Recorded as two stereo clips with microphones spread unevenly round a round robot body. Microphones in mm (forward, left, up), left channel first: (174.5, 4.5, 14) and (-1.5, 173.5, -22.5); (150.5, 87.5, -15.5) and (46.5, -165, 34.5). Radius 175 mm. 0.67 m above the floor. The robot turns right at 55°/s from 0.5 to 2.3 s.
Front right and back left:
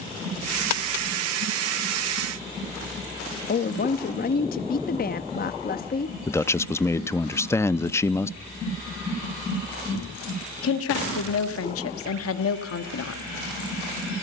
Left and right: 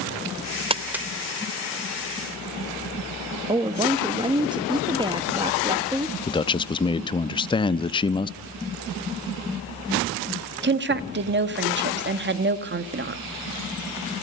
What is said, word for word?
Oh, we're going to run into Isabel, thought Fluffy. The Duchess was made to understand that she must... contracted no friendships and had no confidence.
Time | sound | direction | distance
0.7 | crumpling | 40° right | 1.1 m
3.5 | a woman speaking | 35° right | 0.8 m
6.3 | a man speaking | 40° left | 0.5 m
10.6 | a woman speaking | 65° right | 1.4 m